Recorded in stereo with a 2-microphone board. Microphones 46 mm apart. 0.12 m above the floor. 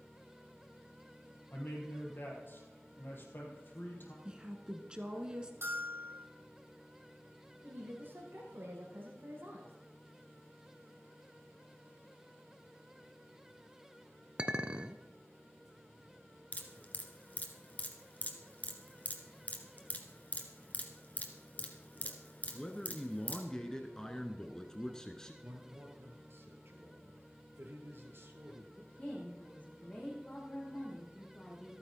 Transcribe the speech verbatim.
I made no debts, and I spent three times. He had the jolliest. He did this so carefully as a present for his aunt. Whether elongated iron bullets would succeed. That he was a sword. The king was a great lover of money.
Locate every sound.
1.5 s a man speaking: 50° left (ahead or behind), 4.5 m
4.2 s a woman speaking: 15° right (ahead or behind), 1.3 m
5.6 s a bell: 60° right (ahead or behind), 4.5 m
7.6 s a woman speaking: 50° right (ahead or behind), 7 m
14.4 s a clink: 20° right (ahead or behind), 0.7 m
16.5 s dripping: 35° left (ahead or behind), 1.9 m
22.5 s a man speaking: 15° left (ahead or behind), 1.1 m
25.4 s a man speaking: 55° right (ahead or behind), 2.5 m
28.8 s a woman speaking: 30° left (ahead or behind), 6.5 m